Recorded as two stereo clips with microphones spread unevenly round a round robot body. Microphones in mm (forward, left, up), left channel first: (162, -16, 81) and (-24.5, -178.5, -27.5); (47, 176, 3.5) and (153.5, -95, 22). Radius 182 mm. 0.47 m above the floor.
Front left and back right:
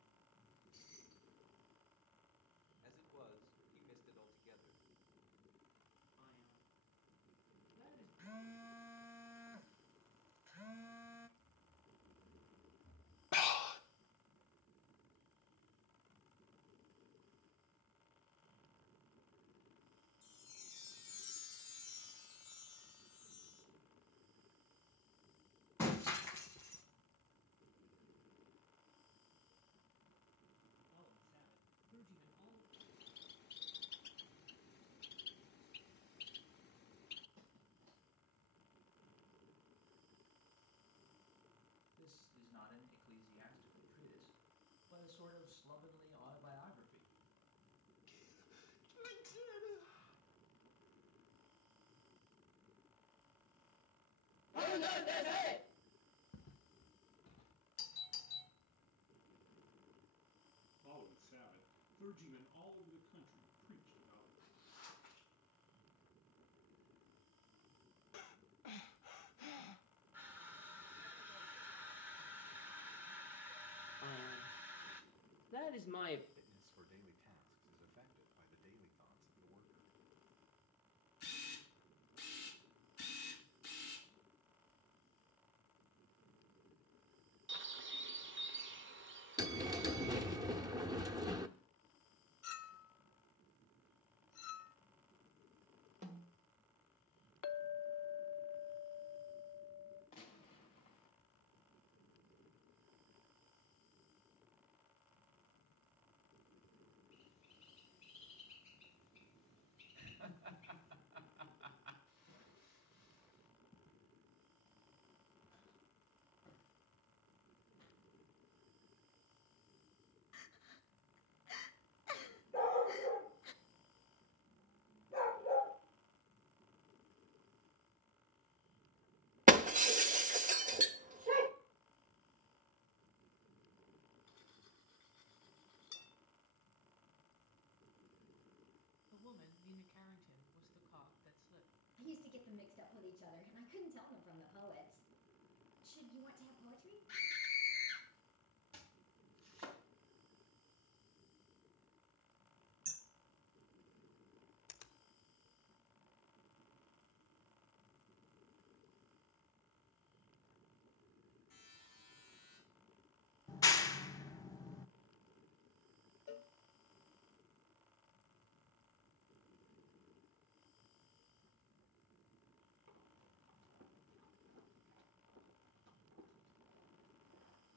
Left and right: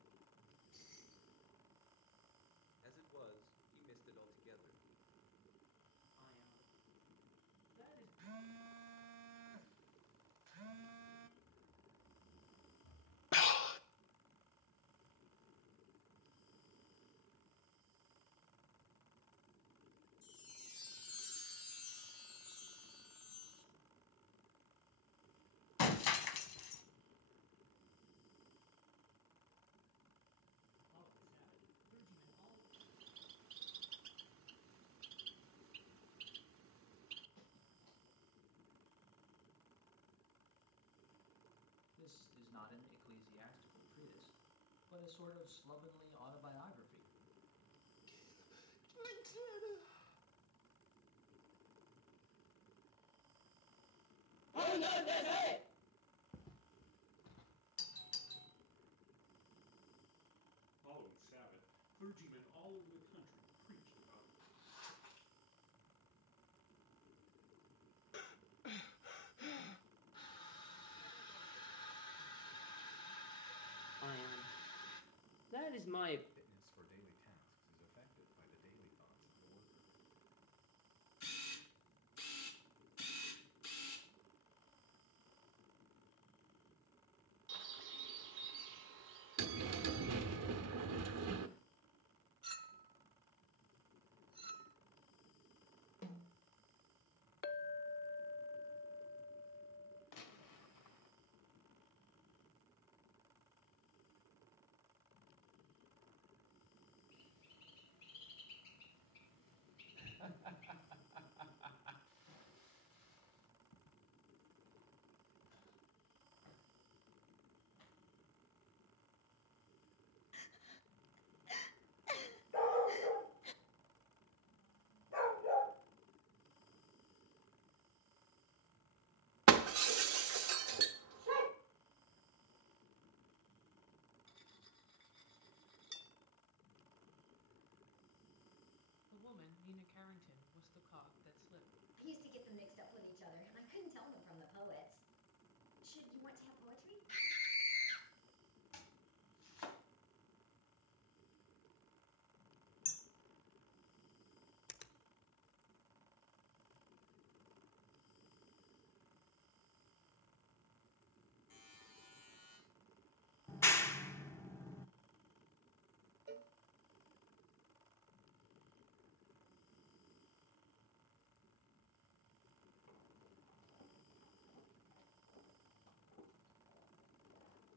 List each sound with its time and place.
0.5 s keys jangling: 125° left, 6 m
2.8 s a man speaking: 80° left, 1.5 m
6.2 s a man speaking: 105° left, 6.5 m
8.2 s a phone buzzing: 55° right, 0.8 m
11.4 s running footsteps: 80° left, 2.5 m; by 13.2 s 110° left, 4 m
13.3 s breathing: 75° left, 0.8 m
20.2 s a chime: 70° left, 2.5 m
25.8 s breaking glass: 125° left, 1.1 m
30.9 s a man speaking: 130° left, 8.5 m
32.7 s a bird: 25° right, 0.6 m
37.4 s a squeak: 160° left, 3.5 m
42.0 s a man speaking: 100° left, 4 m
48.1 s a sneeze: 40° left, 1.7 m
54.5 s a shout: 115° left, 0.7 m
56.3 s footsteps: 30° left, 1.6 m; by 57.6 s 95° left, 1.5 m
57.8 s a doorbell: 90° left, 2.5 m
60.8 s a man speaking: 120° left, 7.5 m
64.4 s a zipper: 105° left, 4 m
68.1 s breathing: 60° left, 0.7 m
70.1 s crushing: 175° left, 0.9 m
74.0 s a man speaking: 115° left, 1.0 m
76.3 s a man speaking: 170° left, 1.8 m
81.2 s a camera shutter: 90° left, 4 m
87.5 s a bird: 125° right, 0.9 m
89.4 s a bell: 90° right, 1.1 m
92.4 s a clink: 5° left, 1.3 m
96.0 s a snare drum: 175° left, 1.5 m
97.4 s a clink: 75° left, 0.6 m
100.1 s a gunshot: 120° left, 1.6 m
107.1 s a bird: 110° left, 4.5 m
110.0 s laughter: 145° right, 2.5 m
112.1 s a splash: 105° left, 5.5 m
113.7 s footsteps: 110° left, 2.5 m; by 118.1 s 125° left, 6 m
120.3 s crying: 40° left, 0.7 m
122.5 s a dog barking: 120° left, 4 m
129.5 s breaking glass: 110° right, 0.7 m
134.3 s cutlery clinking: 40° left, 3.5 m
139.1 s a woman speaking: 90° left, 2 m
142.0 s a woman speaking: 120° left, 5 m
147.1 s a scream: 50° left, 2.5 m
148.7 s chopping: 155° left, 2 m
152.8 s hammering: 155° left, 1.4 m
154.7 s a finger snap: 65° left, 0.9 m
161.5 s a buzzer: 105° left, 5.5 m
163.5 s a clap: 165° left, 0.6 m
166.3 s a cowbell: 10° right, 0.6 m
172.9 s breathing: straight behind, 1.4 m